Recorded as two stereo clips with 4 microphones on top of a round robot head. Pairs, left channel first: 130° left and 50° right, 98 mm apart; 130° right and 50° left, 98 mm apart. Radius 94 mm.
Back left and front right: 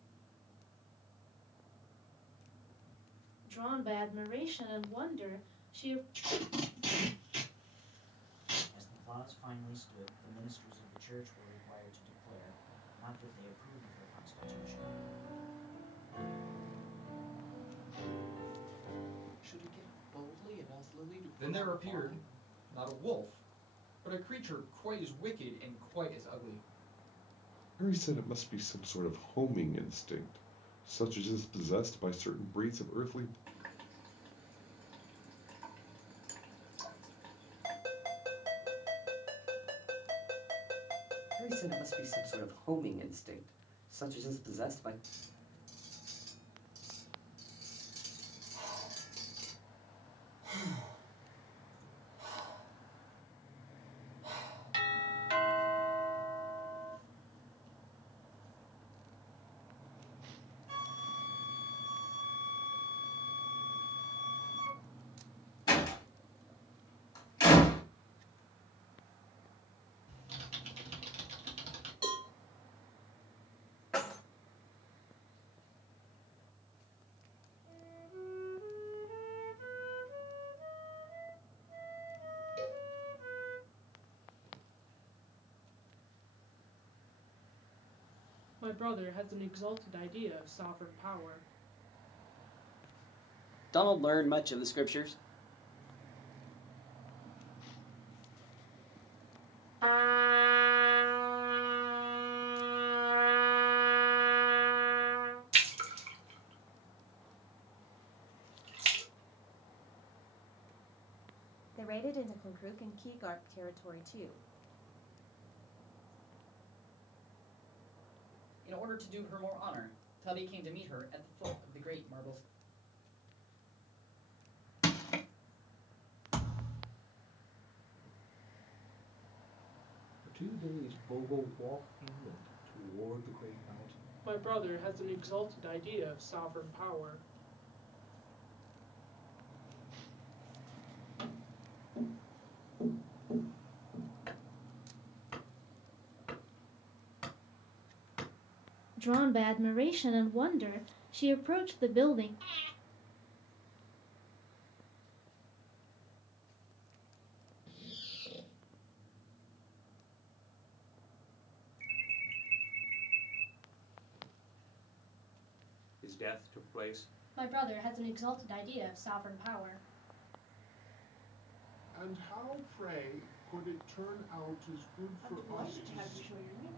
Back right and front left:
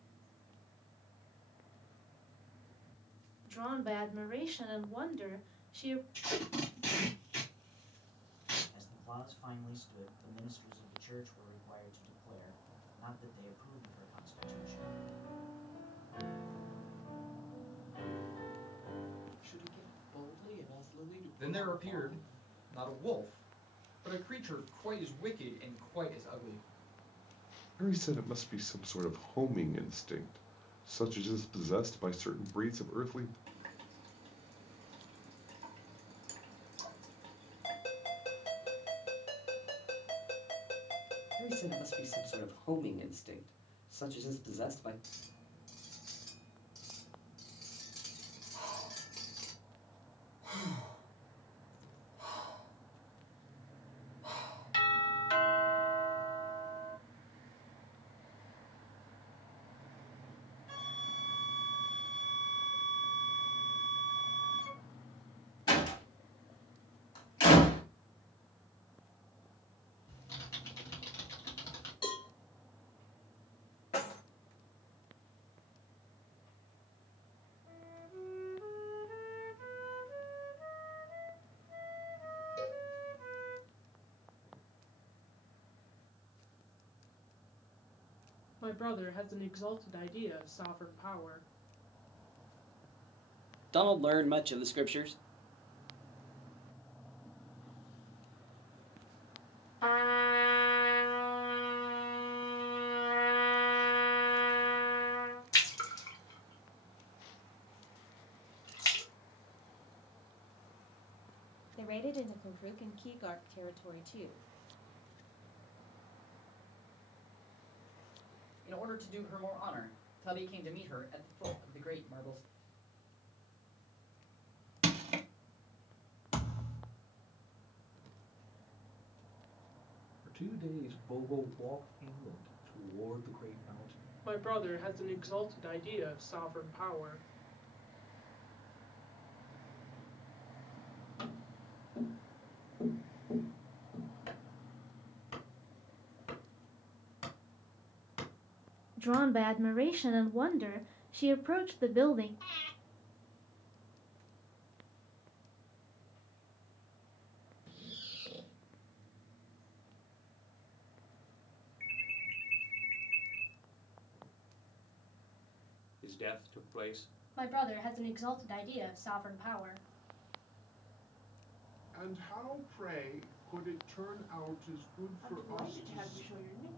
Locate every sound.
3.5 s a woman speaking: 35° right, 1.8 m
6.1 s tape being pulled: 70° right, 1.4 m
8.7 s a man speaking: 80° right, 3.5 m
14.4 s a piano: 75° right, 3.5 m
19.4 s a woman speaking: 135° right, 1.5 m
21.4 s a man speaking: 35° right, 2 m
27.8 s a man speaking: 145° left, 0.7 m
33.5 s a running tap: 25° left, 1.0 m
37.6 s a ringtone: 105° right, 1.8 m
41.4 s a man speaking: 115° right, 1.6 m
45.0 s a clink: 45° right, 2.0 m
48.5 s breathing: 60° right, 2 m
54.7 s a doorbell: 85° right, 3 m
60.7 s a flute: 45° right, 2 m
65.7 s a door slam: 175° right, 1.5 m
70.1 s typing on a keyboard: 65° right, 1.4 m
72.0 s a cowbell: 90° right, 2.5 m
73.9 s keys jangling: 140° right, 1.5 m
77.7 s a flute: 40° right, 3 m
82.6 s a cowbell: 70° right, 1.2 m
88.6 s a woman speaking: 75° right, 0.7 m
93.7 s a man speaking: 80° left, 0.6 m
99.8 s a trumpet: 90° right, 2.5 m
105.5 s a splash: 70° right, 1.0 m
111.8 s a woman speaking: 165° right, 0.7 m
118.7 s a man speaking: 55° right, 1.8 m
121.4 s a clunk: 60° left, 1.5 m
124.8 s crushing: 70° left, 0.8 m
126.3 s a thud: 105° right, 1.6 m
130.2 s a man speaking: 35° right, 2.5 m
134.2 s a woman speaking: 50° right, 1.3 m
141.2 s tapping: 80° right, 3 m
144.3 s chopping: 150° right, 2 m
149.0 s a woman speaking: 20° right, 0.5 m
152.4 s breathing: 75° right, 1.2 m
157.7 s a squeak: 115° left, 0.5 m
161.8 s an alarm: 40° right, 3 m
166.0 s a man speaking: 170° right, 1.0 m
167.4 s a woman speaking: 60° right, 3 m
171.9 s a man speaking: 35° right, 3 m
175.2 s a woman speaking: 65° right, 1.5 m